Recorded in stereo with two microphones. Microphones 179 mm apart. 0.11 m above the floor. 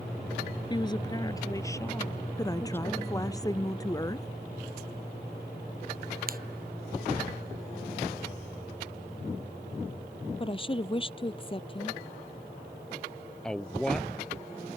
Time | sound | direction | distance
0.7 | a woman speaking | 25° left (ahead or behind) | ?
2.4 | a woman speaking | 20° left (ahead or behind) | ?
6.3 | a finger snap | 55° right (ahead or behind) | ?
10.4 | a woman speaking | 30° left (ahead or behind) | ?
13.4 | a man speaking | 5° left (ahead or behind) | ?